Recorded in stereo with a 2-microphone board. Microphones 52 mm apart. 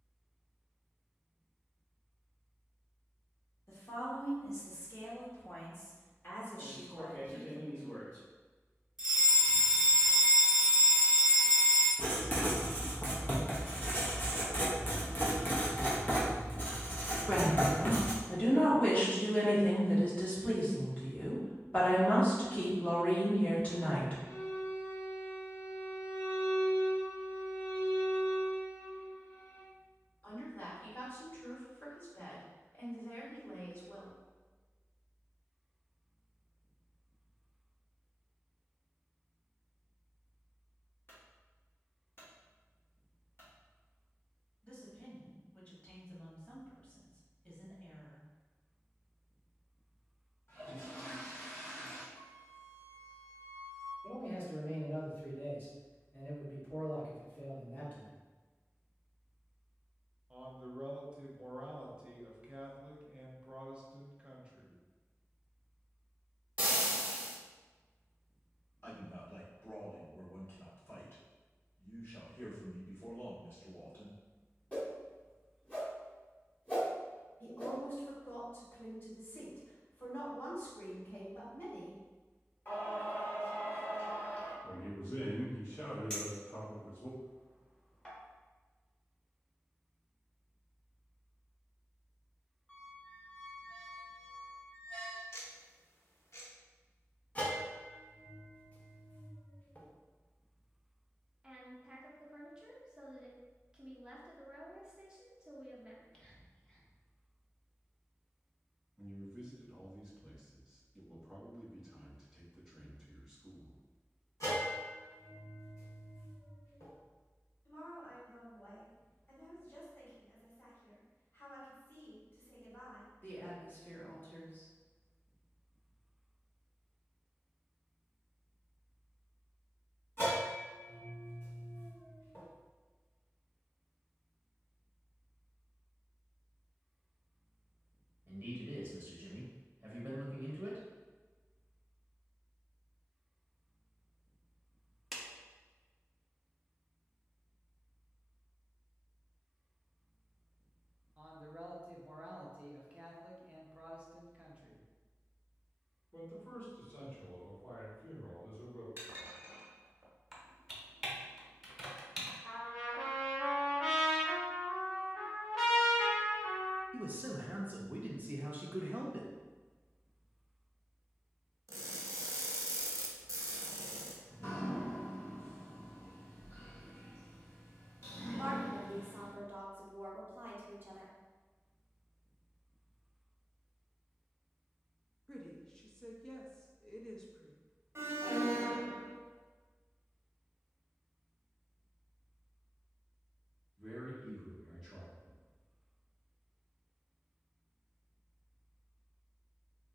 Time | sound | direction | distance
3.7 | a woman speaking | 75° left (ahead or behind) | 1.8 m
6.6 | a man speaking | 35° left (ahead or behind) | 1.3 m
9.0 | a fire alarm | 10° right (ahead or behind) | 1.7 m
12.0 | writing | 35° left (ahead or behind) | 0.9 m
17.3 | a woman speaking | 25° left (ahead or behind) | 1.4 m
24.2 | a violin | 55° left (ahead or behind) | 0.9 m
30.2 | a woman speaking | 50° left (ahead or behind) | 2.0 m
41.1 | a clunk | 50° left (ahead or behind) | 1.3 m
44.6 | a woman speaking | 25° left (ahead or behind) | 1.3 m
50.5 | a toilet flushing | 45° left (ahead or behind) | 1.2 m
52.1 | a flute | 70° left (ahead or behind) | 1.5 m
54.0 | a man speaking | 35° left (ahead or behind) | 1.6 m
60.3 | a man speaking | 20° right (ahead or behind) | 0.8 m
66.6 | frying | 30° right (ahead or behind) | 1.3 m
68.8 | a man speaking | 50° left (ahead or behind) | 1.6 m
74.7 | a whoosh | 25° left (ahead or behind) | 1.4 m
77.4 | a woman speaking | 50° left (ahead or behind) | 1.8 m
82.7 | singing | 45° left (ahead or behind) | 1.9 m
84.6 | a man speaking | 70° left (ahead or behind) | 1.0 m
86.1 | a clink | 20° left (ahead or behind) | 1.6 m
92.7 | a squeak | 25° left (ahead or behind) | 0.6 m
95.3 | ticking | 60° left (ahead or behind) | 0.7 m
97.3 | a bell | 30° left (ahead or behind) | 0.6 m
101.4 | a woman speaking | 15° right (ahead or behind) | 0.8 m
106.1 | whispering | 15° left (ahead or behind) | 0.7 m
109.0 | a man speaking | centre (ahead or behind) | 1.5 m
114.4 | a bell | 80° left | 1.3 m
117.7 | a woman speaking | 50° left (ahead or behind) | 1.9 m
123.2 | a woman speaking | 40° left (ahead or behind) | 1.1 m
130.2 | a bell | 45° left (ahead or behind) | 1.3 m
138.3 | a man speaking | 30° right (ahead or behind) | 1.0 m
145.1 | a clap | 5° left (ahead or behind) | 0.6 m
151.2 | a man speaking | 25° right (ahead or behind) | 0.7 m
156.1 | a man speaking | 40° left (ahead or behind) | 2.0 m
159.0 | dishes clattering | 45° right (ahead or behind) | 0.8 m
160.3 | typing on a keyboard | centre (ahead or behind) | 0.9 m
162.4 | a trumpet | 5° left (ahead or behind) | 1.1 m
166.9 | a man speaking | 35° right (ahead or behind) | 0.6 m
171.7 | crushing | 75° right (ahead or behind) | 0.7 m
174.2 | dripping | 55° left (ahead or behind) | 1.3 m
178.3 | a woman speaking | 40° right (ahead or behind) | 0.8 m
185.3 | a woman speaking | 10° left (ahead or behind) | 0.5 m
187.9 | an alarm | 55° right (ahead or behind) | 0.5 m
193.8 | a man speaking | 5° left (ahead or behind) | 1.0 m